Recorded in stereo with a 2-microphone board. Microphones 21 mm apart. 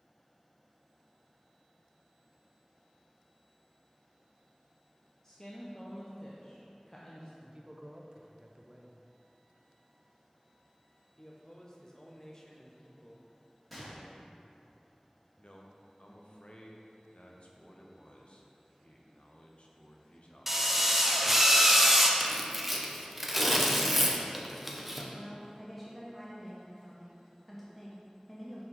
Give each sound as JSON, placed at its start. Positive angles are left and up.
{"t": 5.2, "sound": "a woman speaking", "side_deg": 30, "distance_m": 0.7}
{"t": 7.4, "sound": "a man speaking", "side_deg": -35, "distance_m": 0.5}
{"t": 11.2, "sound": "a man speaking", "side_deg": 25, "distance_m": 0.8}
{"t": 13.7, "sound": "a gunshot", "side_deg": 10, "distance_m": 1.9}
{"t": 15.4, "sound": "a man speaking", "side_deg": 55, "distance_m": 0.8}
{"t": 20.5, "sound": "a drill", "side_deg": -10, "distance_m": 0.5}
{"t": 22.2, "sound": "tearing paper", "side_deg": 0, "distance_m": 0.7}
{"t": 25.1, "sound": "a woman speaking", "side_deg": 10, "distance_m": 0.7}